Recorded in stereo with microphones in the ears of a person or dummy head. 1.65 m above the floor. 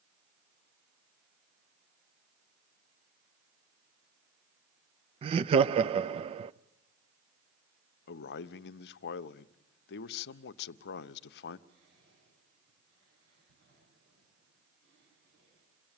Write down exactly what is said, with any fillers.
Arriving in the twilight, they were somewhat surprised to find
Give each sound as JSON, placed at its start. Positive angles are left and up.
{"t": 5.2, "sound": "laughter", "side_deg": -35, "distance_m": 0.6}
{"t": 8.1, "sound": "a man speaking", "side_deg": 65, "distance_m": 0.8}
{"t": 11.7, "sound": "whispering", "side_deg": -75, "distance_m": 8.5}